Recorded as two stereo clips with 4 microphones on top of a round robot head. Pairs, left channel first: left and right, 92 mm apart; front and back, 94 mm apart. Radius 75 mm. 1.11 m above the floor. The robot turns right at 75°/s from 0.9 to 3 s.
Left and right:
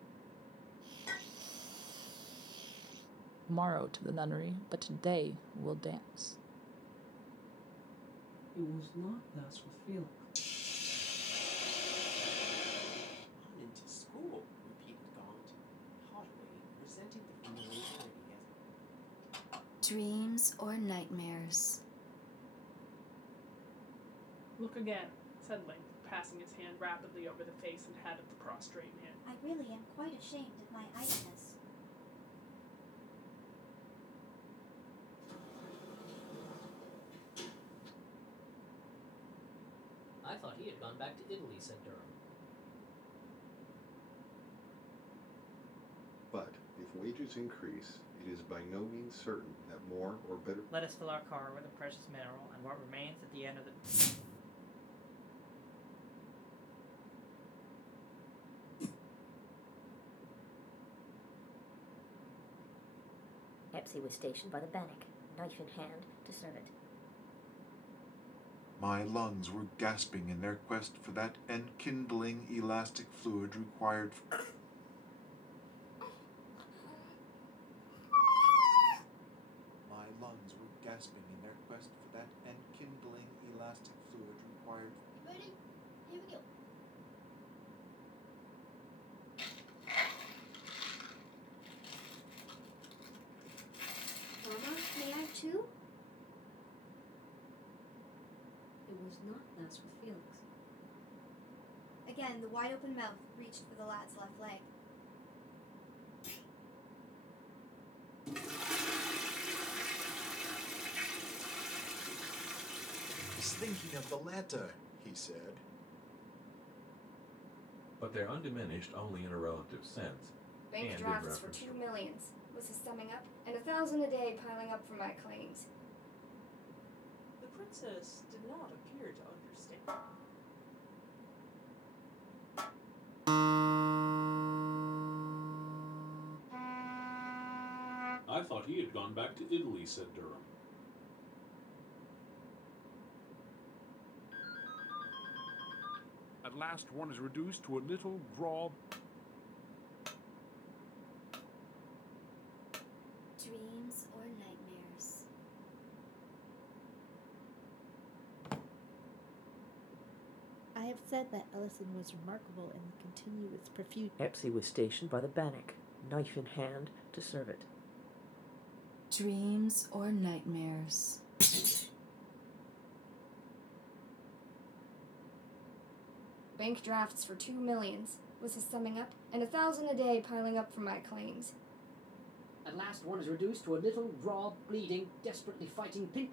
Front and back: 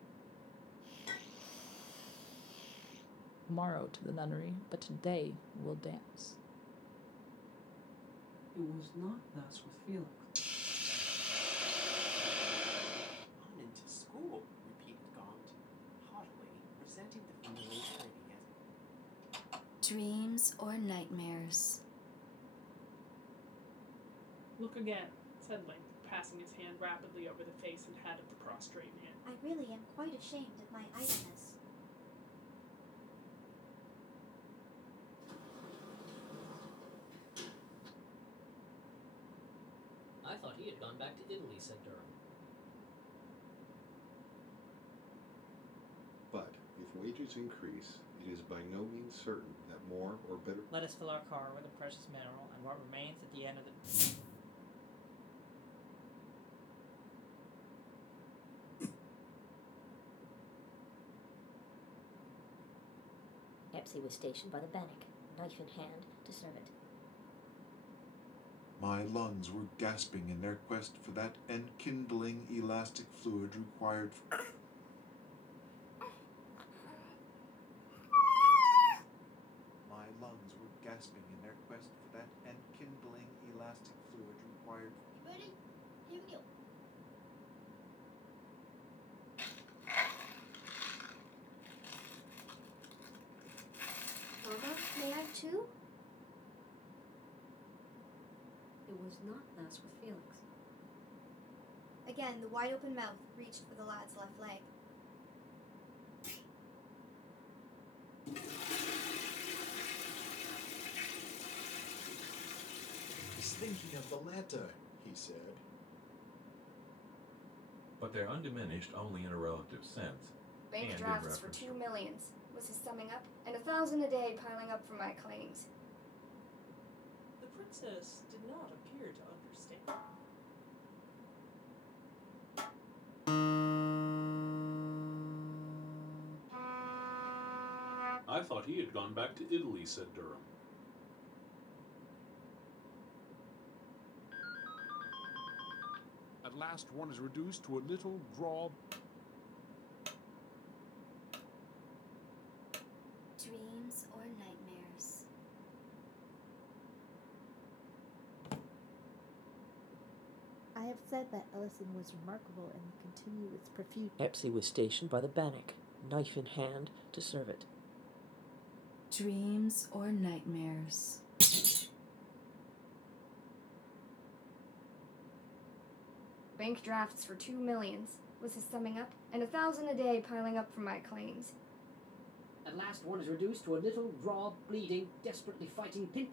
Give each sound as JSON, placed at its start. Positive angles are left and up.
{"t": 1.1, "sound": "a clink", "azimuth_deg": 25, "distance_m": 2.5}
{"t": 3.5, "sound": "a woman speaking", "azimuth_deg": -50, "distance_m": 0.5}
{"t": 8.5, "sound": "a woman speaking", "azimuth_deg": 110, "distance_m": 2.5}
{"t": 10.3, "sound": "a hiss", "azimuth_deg": 105, "distance_m": 1.2}
{"t": 13.4, "sound": "a woman speaking", "azimuth_deg": 110, "distance_m": 2.5}
{"t": 17.4, "sound": "a squeak", "azimuth_deg": 165, "distance_m": 4.0}
{"t": 19.8, "sound": "a woman speaking", "azimuth_deg": 40, "distance_m": 1.4}
{"t": 24.6, "sound": "a woman speaking", "azimuth_deg": -175, "distance_m": 2.0}
{"t": 29.2, "sound": "a woman speaking", "azimuth_deg": 130, "distance_m": 3.0}
{"t": 30.9, "sound": "a whoosh", "azimuth_deg": 160, "distance_m": 4.0}
{"t": 35.2, "sound": "a sliding door", "azimuth_deg": 140, "distance_m": 3.5}
{"t": 40.2, "sound": "a man speaking", "azimuth_deg": 170, "distance_m": 3.0}
{"t": 46.3, "sound": "a man speaking", "azimuth_deg": 175, "distance_m": 2.0}
{"t": 50.7, "sound": "a man speaking", "azimuth_deg": -165, "distance_m": 1.2}
{"t": 53.8, "sound": "a whoosh", "azimuth_deg": 10, "distance_m": 0.8}
{"t": 58.8, "sound": "a whoosh", "azimuth_deg": 70, "distance_m": 1.0}
{"t": 63.7, "sound": "a woman speaking", "azimuth_deg": 20, "distance_m": 1.4}
{"t": 68.8, "sound": "a man speaking", "azimuth_deg": 15, "distance_m": 1.6}
{"t": 74.3, "sound": "a baby crying", "azimuth_deg": 70, "distance_m": 0.8}
{"t": 79.9, "sound": "a man speaking", "azimuth_deg": -80, "distance_m": 1.6}
{"t": 85.1, "sound": "a child speaking", "azimuth_deg": 160, "distance_m": 4.0}
{"t": 89.4, "sound": "a dropped coin", "azimuth_deg": 70, "distance_m": 1.8}
{"t": 94.4, "sound": "a woman speaking", "azimuth_deg": 130, "distance_m": 4.0}
{"t": 98.9, "sound": "a woman speaking", "azimuth_deg": 110, "distance_m": 2.5}
{"t": 102.1, "sound": "a woman speaking", "azimuth_deg": 135, "distance_m": 3.0}
{"t": 106.2, "sound": "a clunk", "azimuth_deg": 115, "distance_m": 2.5}
{"t": 108.3, "sound": "a toilet flushing", "azimuth_deg": -5, "distance_m": 1.4}
{"t": 113.3, "sound": "a man speaking", "azimuth_deg": 0, "distance_m": 1.5}
{"t": 118.0, "sound": "a man speaking", "azimuth_deg": 170, "distance_m": 3.0}
{"t": 120.7, "sound": "a woman speaking", "azimuth_deg": 135, "distance_m": 3.0}
{"t": 127.4, "sound": "a woman speaking", "azimuth_deg": 160, "distance_m": 4.0}
{"t": 129.9, "sound": "a cupboard door", "azimuth_deg": 165, "distance_m": 3.0}
{"t": 133.3, "sound": "a guitar", "azimuth_deg": -50, "distance_m": 0.7}
{"t": 136.5, "sound": "a trumpet", "azimuth_deg": 165, "distance_m": 3.5}
{"t": 138.3, "sound": "a man speaking", "azimuth_deg": 130, "distance_m": 3.0}
{"t": 144.3, "sound": "a ringtone", "azimuth_deg": 105, "distance_m": 2.5}
{"t": 146.4, "sound": "a man speaking", "azimuth_deg": 25, "distance_m": 0.6}
{"t": 148.9, "sound": "a clunk", "azimuth_deg": 180, "distance_m": 1.1}
{"t": 153.4, "sound": "a woman speaking", "azimuth_deg": 105, "distance_m": 2.5}
{"t": 158.4, "sound": "a drawer", "azimuth_deg": 10, "distance_m": 0.6}
{"t": 160.8, "sound": "a woman speaking", "azimuth_deg": -115, "distance_m": 0.6}
{"t": 164.2, "sound": "a woman speaking", "azimuth_deg": 160, "distance_m": 0.6}
{"t": 169.1, "sound": "a woman speaking", "azimuth_deg": -70, "distance_m": 1.0}
{"t": 171.4, "sound": "a clunk", "azimuth_deg": 160, "distance_m": 1.3}
{"t": 176.6, "sound": "a woman speaking", "azimuth_deg": -100, "distance_m": 1.1}
{"t": 182.7, "sound": "a man speaking", "azimuth_deg": -145, "distance_m": 1.4}